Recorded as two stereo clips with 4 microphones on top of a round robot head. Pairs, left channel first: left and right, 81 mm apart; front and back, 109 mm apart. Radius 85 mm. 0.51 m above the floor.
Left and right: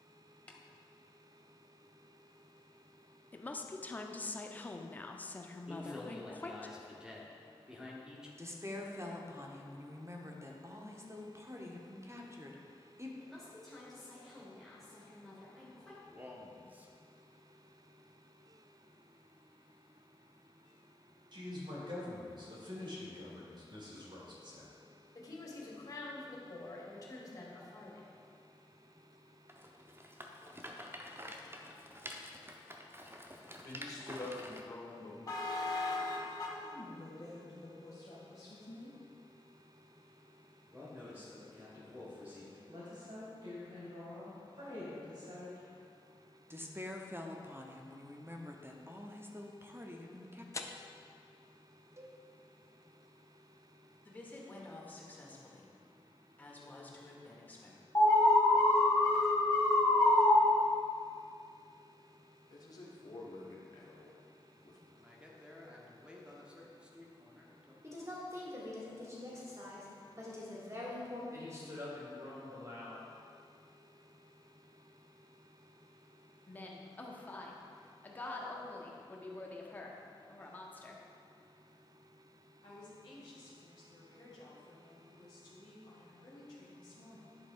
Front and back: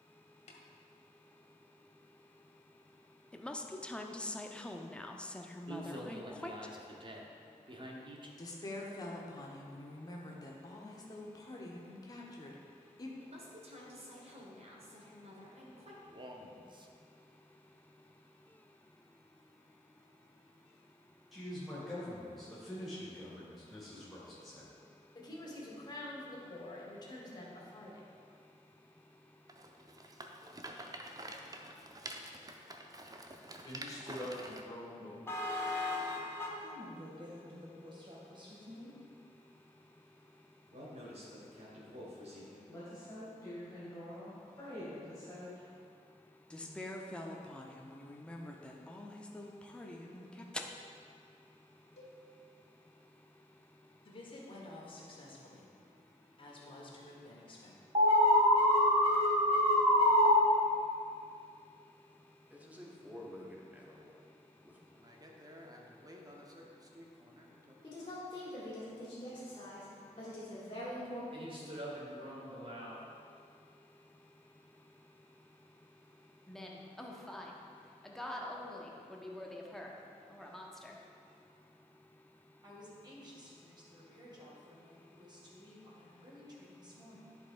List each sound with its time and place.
0.5 s tapping: 15° left, 1.2 m
3.3 s a woman speaking: 65° left, 0.7 m
5.7 s a man speaking: 170° right, 1.3 m
8.4 s a woman speaking: 45° right, 1.3 m
13.2 s a woman speaking: 175° left, 1.9 m
16.0 s a man speaking: 155° right, 1.0 m
21.3 s a man speaking: 90° right, 3 m
25.1 s a woman speaking: 50° left, 2.5 m
29.5 s a rattle: 140° right, 0.6 m
33.6 s a man speaking: 55° left, 2.5 m
35.3 s a buzzer: 60° left, 2 m
36.6 s a woman speaking: 140° left, 2.5 m
40.7 s a man speaking: 160° right, 2.5 m
42.7 s a woman speaking: 75° right, 3.5 m
46.5 s a woman speaking: 70° right, 0.8 m
50.5 s tearing paper: 80° left, 0.7 m
52.0 s a cowbell: 40° right, 0.8 m
54.0 s a woman speaking: 25° left, 1.9 m
58.0 s an alarm: 155° left, 3 m
62.5 s a man speaking: 105° left, 1.5 m
64.9 s a man speaking: 160° right, 1.1 m
67.8 s a woman speaking: 50° right, 2 m
71.3 s a man speaking: 145° right, 2 m
76.5 s a woman speaking: 80° left, 1.1 m
82.6 s a woman speaking: 135° left, 2.5 m